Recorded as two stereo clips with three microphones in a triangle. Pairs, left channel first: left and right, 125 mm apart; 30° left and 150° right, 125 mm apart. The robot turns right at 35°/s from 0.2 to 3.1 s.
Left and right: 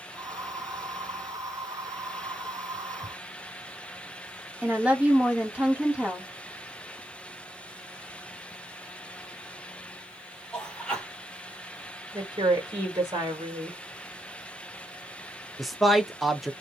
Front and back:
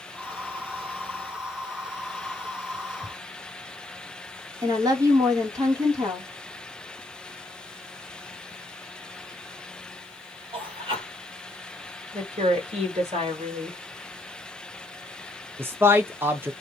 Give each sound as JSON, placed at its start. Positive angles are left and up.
{"t": 4.6, "sound": "a woman speaking", "azimuth_deg": -160, "distance_m": 1.3}
{"t": 10.5, "sound": "a man speaking", "azimuth_deg": 170, "distance_m": 1.7}
{"t": 12.1, "sound": "a woman speaking", "azimuth_deg": -140, "distance_m": 1.5}
{"t": 15.6, "sound": "a man speaking", "azimuth_deg": 180, "distance_m": 0.6}